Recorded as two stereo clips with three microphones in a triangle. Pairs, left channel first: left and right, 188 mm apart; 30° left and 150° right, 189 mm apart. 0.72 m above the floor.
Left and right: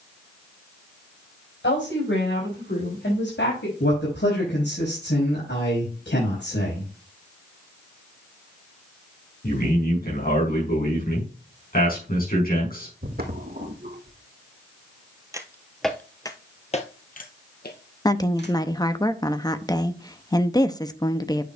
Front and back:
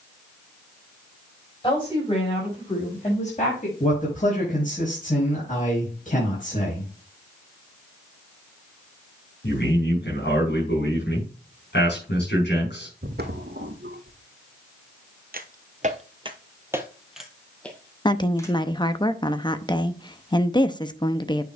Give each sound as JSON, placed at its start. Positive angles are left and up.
{"t": 1.6, "sound": "a woman speaking", "azimuth_deg": 90, "distance_m": 5.5}
{"t": 3.8, "sound": "a man speaking", "azimuth_deg": 75, "distance_m": 5.0}
{"t": 9.4, "sound": "a man speaking", "azimuth_deg": 50, "distance_m": 5.0}
{"t": 13.0, "sound": "footsteps", "azimuth_deg": -125, "distance_m": 2.5}
{"t": 18.1, "sound": "a woman speaking", "azimuth_deg": 55, "distance_m": 0.6}